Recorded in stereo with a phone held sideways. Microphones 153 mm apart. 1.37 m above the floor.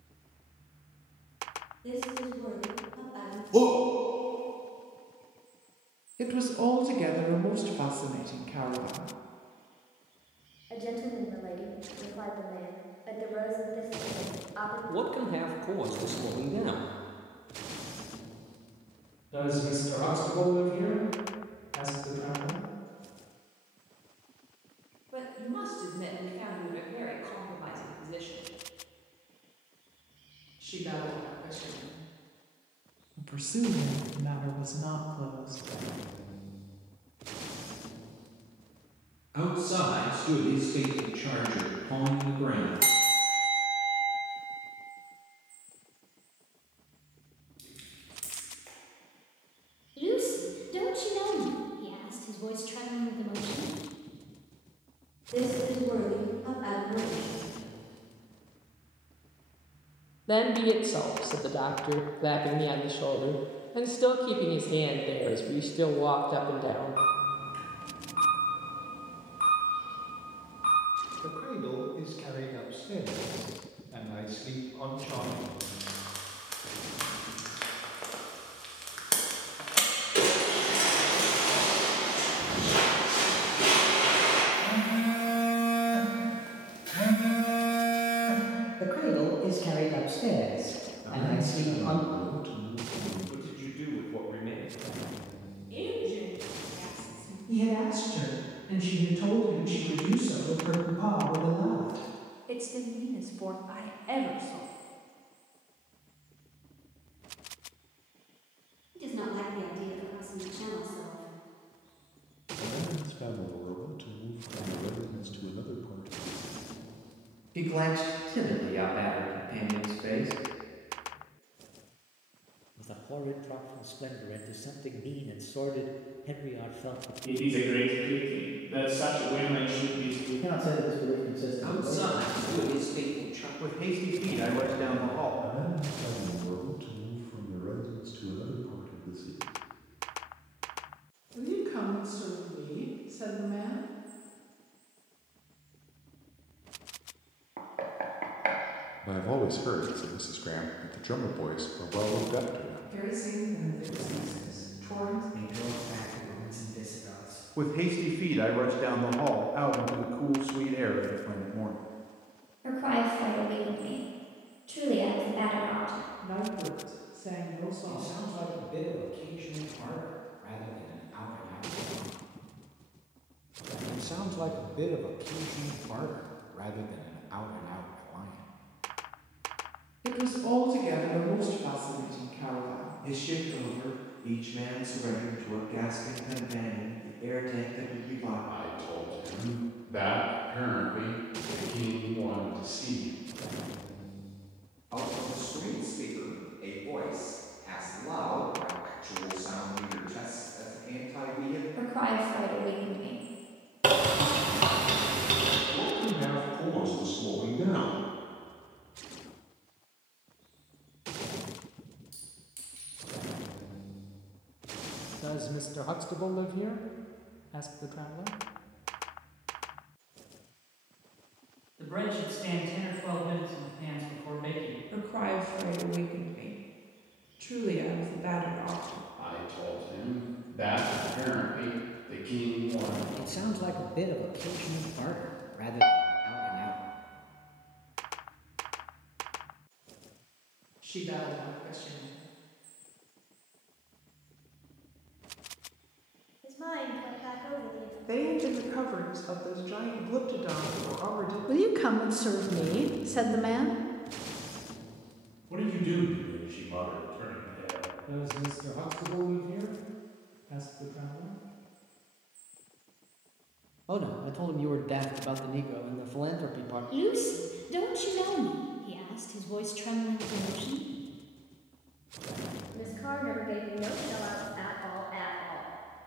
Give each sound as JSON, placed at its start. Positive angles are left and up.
{"t": 1.8, "sound": "a woman speaking", "side_deg": -40, "distance_m": 2.0}
{"t": 3.5, "sound": "a shout", "side_deg": -25, "distance_m": 1.4}
{"t": 6.2, "sound": "a woman speaking", "side_deg": -70, "distance_m": 0.5}
{"t": 10.7, "sound": "a woman speaking", "side_deg": 5, "distance_m": 1.6}
{"t": 14.9, "sound": "a man speaking", "side_deg": -50, "distance_m": 0.6}
{"t": 19.3, "sound": "a woman speaking", "side_deg": 45, "distance_m": 2.5}
{"t": 25.1, "sound": "a woman speaking", "side_deg": -45, "distance_m": 1.2}
{"t": 30.6, "sound": "a woman speaking", "side_deg": -25, "distance_m": 2.0}
{"t": 33.2, "sound": "a woman speaking", "side_deg": -70, "distance_m": 0.7}
{"t": 39.3, "sound": "a man speaking", "side_deg": -75, "distance_m": 1.0}
{"t": 42.8, "sound": "a bell", "side_deg": -75, "distance_m": 1.5}
{"t": 47.6, "sound": "crushing", "side_deg": 5, "distance_m": 1.4}
{"t": 50.0, "sound": "a woman speaking", "side_deg": 35, "distance_m": 1.1}
{"t": 55.3, "sound": "a woman speaking", "side_deg": -10, "distance_m": 2.0}
{"t": 60.3, "sound": "a woman speaking", "side_deg": 30, "distance_m": 0.6}
{"t": 67.0, "sound": "a camera shutter", "side_deg": -65, "distance_m": 1.9}
{"t": 71.2, "sound": "a man speaking", "side_deg": 10, "distance_m": 1.2}
{"t": 75.6, "sound": "frying", "side_deg": 5, "distance_m": 0.8}
{"t": 80.2, "sound": "crumpling", "side_deg": -65, "distance_m": 2.5}
{"t": 84.5, "sound": "a phone buzzing", "side_deg": 30, "distance_m": 1.0}
{"t": 88.8, "sound": "a man speaking", "side_deg": 15, "distance_m": 1.1}
{"t": 91.0, "sound": "a man speaking", "side_deg": -80, "distance_m": 1.3}
{"t": 93.3, "sound": "a man speaking", "side_deg": 45, "distance_m": 0.8}
{"t": 95.7, "sound": "a woman speaking", "side_deg": -60, "distance_m": 1.5}
{"t": 97.5, "sound": "a woman speaking", "side_deg": 20, "distance_m": 2.5}
{"t": 102.5, "sound": "a woman speaking", "side_deg": -15, "distance_m": 0.8}
{"t": 109.0, "sound": "a woman speaking", "side_deg": -40, "distance_m": 1.4}
{"t": 112.6, "sound": "a man speaking", "side_deg": 55, "distance_m": 0.6}
{"t": 117.5, "sound": "a man speaking", "side_deg": -70, "distance_m": 1.4}
{"t": 122.8, "sound": "a man speaking", "side_deg": 50, "distance_m": 0.6}
{"t": 127.2, "sound": "a woman speaking", "side_deg": -10, "distance_m": 2.0}
{"t": 130.3, "sound": "a man speaking", "side_deg": 50, "distance_m": 0.8}
{"t": 131.6, "sound": "a man speaking", "side_deg": -20, "distance_m": 1.6}
{"t": 133.6, "sound": "a man speaking", "side_deg": -15, "distance_m": 1.3}
{"t": 135.4, "sound": "a man speaking", "side_deg": -75, "distance_m": 1.0}
{"t": 141.3, "sound": "a woman speaking", "side_deg": -20, "distance_m": 1.6}
{"t": 147.6, "sound": "knocking", "side_deg": -60, "distance_m": 0.5}
{"t": 149.0, "sound": "a man speaking", "side_deg": 35, "distance_m": 0.6}
{"t": 152.9, "sound": "a woman speaking", "side_deg": -45, "distance_m": 1.2}
{"t": 155.3, "sound": "a man speaking", "side_deg": 5, "distance_m": 1.2}
{"t": 157.6, "sound": "a man speaking", "side_deg": -15, "distance_m": 0.8}
{"t": 162.6, "sound": "a woman speaking", "side_deg": -50, "distance_m": 1.9}
{"t": 166.2, "sound": "a woman speaking", "side_deg": -65, "distance_m": 0.9}
{"t": 167.9, "sound": "a man speaking", "side_deg": -5, "distance_m": 2.0}
{"t": 173.9, "sound": "a man speaking", "side_deg": -25, "distance_m": 0.7}
{"t": 180.0, "sound": "a woman speaking", "side_deg": -70, "distance_m": 1.4}
{"t": 183.0, "sound": "a man speaking", "side_deg": -45, "distance_m": 1.9}
{"t": 188.5, "sound": "a man speaking", "side_deg": -15, "distance_m": 2.5}
{"t": 194.9, "sound": "a man speaking", "side_deg": -10, "distance_m": 1.4}
{"t": 201.8, "sound": "a woman speaking", "side_deg": -35, "distance_m": 1.3}
{"t": 203.8, "sound": "a bird", "side_deg": -60, "distance_m": 0.7}
{"t": 205.7, "sound": "a man speaking", "side_deg": 0, "distance_m": 2.5}
{"t": 212.1, "sound": "a clink", "side_deg": -70, "distance_m": 2.5}
{"t": 215.2, "sound": "a woman speaking", "side_deg": 30, "distance_m": 0.5}
{"t": 221.8, "sound": "a man speaking", "side_deg": 10, "distance_m": 2.5}
{"t": 224.9, "sound": "a woman speaking", "side_deg": -75, "distance_m": 0.9}
{"t": 229.2, "sound": "a man speaking", "side_deg": -75, "distance_m": 1.5}
{"t": 233.2, "sound": "a man speaking", "side_deg": 85, "distance_m": 0.6}
{"t": 235.8, "sound": "a piano", "side_deg": 70, "distance_m": 0.5}
{"t": 240.8, "sound": "a woman speaking", "side_deg": -65, "distance_m": 1.3}
{"t": 246.4, "sound": "a woman speaking", "side_deg": 20, "distance_m": 1.1}
{"t": 248.1, "sound": "a woman speaking", "side_deg": -20, "distance_m": 0.6}
{"t": 251.5, "sound": "a woman speaking", "side_deg": -5, "distance_m": 0.6}
{"t": 255.5, "sound": "a man speaking", "side_deg": -65, "distance_m": 2.0}
{"t": 258.1, "sound": "a woman speaking", "side_deg": -70, "distance_m": 0.7}
{"t": 263.9, "sound": "a man speaking", "side_deg": -45, "distance_m": 0.5}
{"t": 266.9, "sound": "a woman speaking", "side_deg": 50, "distance_m": 0.7}
{"t": 272.7, "sound": "a woman speaking", "side_deg": 20, "distance_m": 0.7}